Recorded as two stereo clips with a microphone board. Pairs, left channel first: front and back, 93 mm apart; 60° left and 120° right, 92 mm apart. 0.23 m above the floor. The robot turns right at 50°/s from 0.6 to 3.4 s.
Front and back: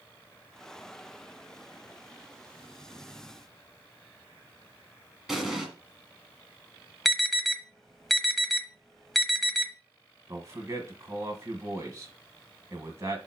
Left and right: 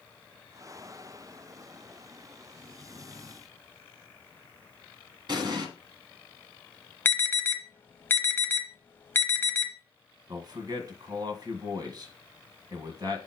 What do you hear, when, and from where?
5.3 s an explosion: 95° right, 1.5 m
7.0 s an alarm: 85° left, 0.8 m
10.3 s a man speaking: 140° right, 1.5 m